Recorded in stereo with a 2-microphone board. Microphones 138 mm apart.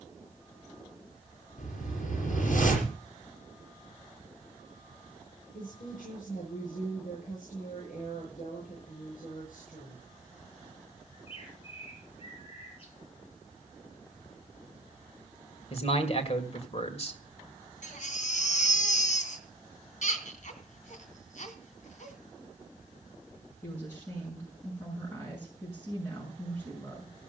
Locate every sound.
1.6 s a whoosh: 70° left (ahead or behind), 4.5 m
5.5 s a woman speaking: 70° left (ahead or behind), 9.5 m
11.1 s a bird: 45° left (ahead or behind), 6.5 m
15.7 s a man speaking: 50° left (ahead or behind), 1.9 m
17.8 s a baby crying: 65° left (ahead or behind), 2.5 m
23.6 s a woman speaking: 20° left (ahead or behind), 5.5 m